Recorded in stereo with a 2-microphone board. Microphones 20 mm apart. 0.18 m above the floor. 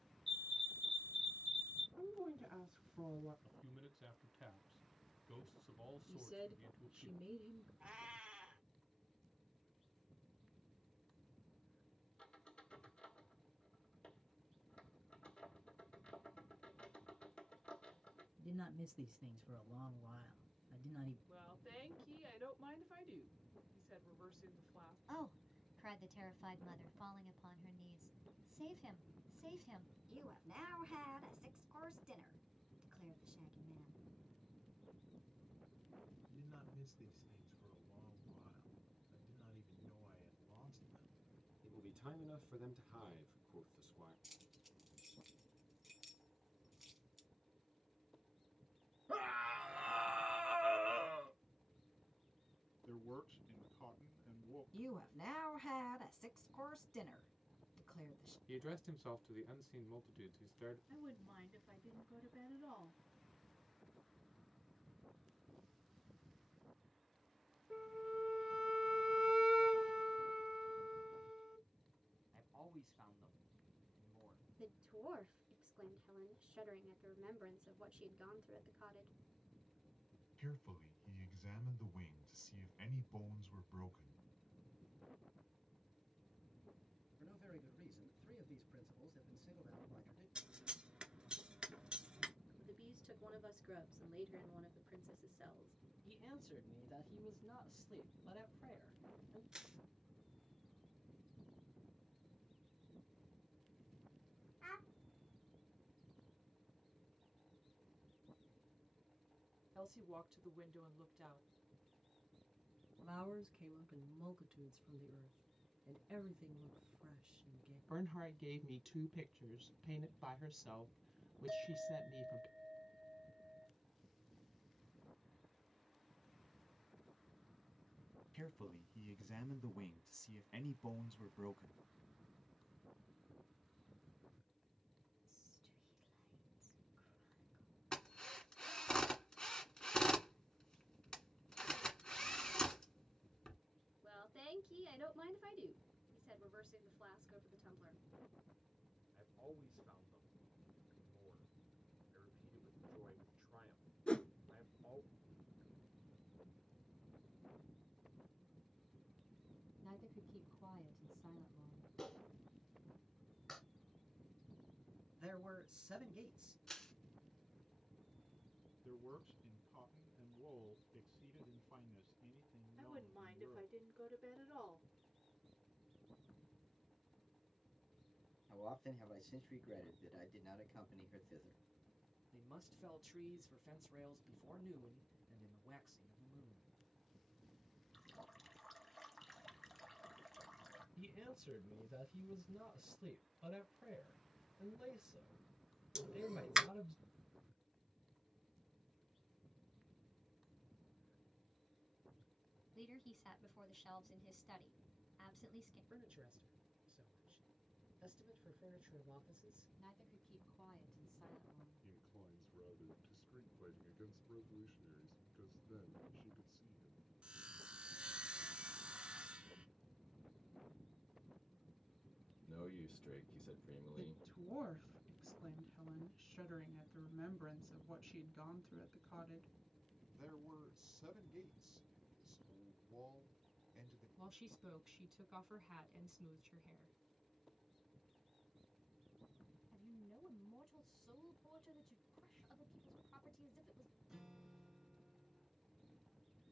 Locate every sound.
0.3 s a fire alarm: 15° left (ahead or behind), 1.9 m
2.0 s a woman speaking: 35° right (ahead or behind), 1.4 m
3.4 s a man speaking: 15° right (ahead or behind), 1.1 m
6.1 s a woman speaking: 55° right (ahead or behind), 2 m
7.8 s a cat meowing: 75° right (ahead or behind), 2 m
12.2 s a squeak: 60° left (ahead or behind), 1.5 m
18.4 s a man speaking: 45° right (ahead or behind), 1.9 m
21.3 s a woman speaking: 20° right (ahead or behind), 2.5 m
25.1 s a woman speaking: 10° right (ahead or behind), 1.0 m
30.1 s a woman speaking: 40° right (ahead or behind), 1.6 m
36.3 s a man speaking: 15° right (ahead or behind), 2 m
41.6 s a man speaking: 45° right (ahead or behind), 1.6 m
44.2 s keys jangling: 10° right (ahead or behind), 0.9 m
49.1 s a scream: 60° right (ahead or behind), 2.5 m
52.9 s a man speaking: 20° left (ahead or behind), 1.3 m
54.7 s a woman speaking: 25° left (ahead or behind), 1.4 m
58.5 s a man speaking: 5° right (ahead or behind), 1.5 m
60.9 s a woman speaking: 60° right (ahead or behind), 3 m
67.7 s a flute: 35° right (ahead or behind), 0.9 m
72.3 s a man speaking: 20° right (ahead or behind), 1.0 m
74.6 s a woman speaking: 55° right (ahead or behind), 1.6 m
80.4 s a man speaking: 30° left (ahead or behind), 1.8 m
87.2 s a man speaking: 20° right (ahead or behind), 2.5 m
90.3 s scissors: 55° right (ahead or behind), 0.9 m
92.6 s a woman speaking: 55° right (ahead or behind), 2 m
96.0 s a man speaking: 20° left (ahead or behind), 1.5 m
99.5 s crushing: 35° right (ahead or behind), 1.0 m
104.6 s a child speaking: 30° left (ahead or behind), 0.7 m
109.8 s a woman speaking: 25° right (ahead or behind), 1.3 m
113.0 s a woman speaking: 35° right (ahead or behind), 2.0 m
117.9 s a woman speaking: 10° right (ahead or behind), 1.4 m
121.5 s a bell: 20° right (ahead or behind), 1.9 m
128.3 s a man speaking: 20° left (ahead or behind), 1.0 m
135.3 s whispering: 15° right (ahead or behind), 1.9 m
137.9 s a drill: 40° left (ahead or behind), 1.6 m
144.0 s a woman speaking: 55° right (ahead or behind), 2 m
149.1 s a man speaking: 55° right (ahead or behind), 2.5 m
154.1 s a whoosh: 65° left (ahead or behind), 0.7 m
159.8 s a woman speaking: centre (ahead or behind), 1.1 m
162.0 s a clap: 25° left (ahead or behind), 1.7 m
165.2 s a man speaking: 45° right (ahead or behind), 2.5 m
166.7 s crushing: 25° left (ahead or behind), 1.0 m
168.8 s a man speaking: 25° right (ahead or behind), 1.7 m
172.8 s a woman speaking: 35° right (ahead or behind), 2.5 m
178.5 s a man speaking: 15° left (ahead or behind), 1.5 m
182.3 s a man speaking: centre (ahead or behind), 1.2 m
187.9 s a running tap: 5° left (ahead or behind), 0.8 m
191.0 s a man speaking: 30° right (ahead or behind), 2.5 m
195.9 s a pop: 35° right (ahead or behind), 1.3 m
202.8 s a woman speaking: 10° left (ahead or behind), 1.3 m
205.9 s a man speaking: 60° right (ahead or behind), 2.5 m
209.8 s a woman speaking: 25° left (ahead or behind), 1.7 m
211.8 s a man speaking: 5° left (ahead or behind), 1.8 m
217.2 s sawing: 65° right (ahead or behind), 0.6 m
222.5 s a man speaking: 35° left (ahead or behind), 1.2 m
224.0 s a woman speaking: 10° left (ahead or behind), 2 m
230.1 s a man speaking: 25° right (ahead or behind), 1.2 m
234.2 s a woman speaking: 15° right (ahead or behind), 1.7 m
239.7 s a woman speaking: 15° left (ahead or behind), 1.5 m
244.1 s a guitar: 20° right (ahead or behind), 2.5 m